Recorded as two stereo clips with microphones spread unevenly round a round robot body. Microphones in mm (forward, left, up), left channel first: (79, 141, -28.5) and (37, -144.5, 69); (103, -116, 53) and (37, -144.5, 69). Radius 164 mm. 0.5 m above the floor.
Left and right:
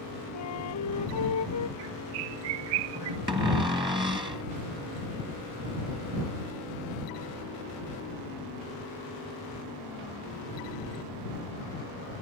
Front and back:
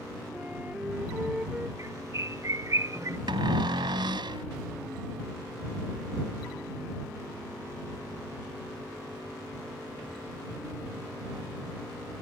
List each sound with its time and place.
0.3 s a flute: 120° left
1.8 s a bird: 115° right
3.3 s a cupboard door: straight behind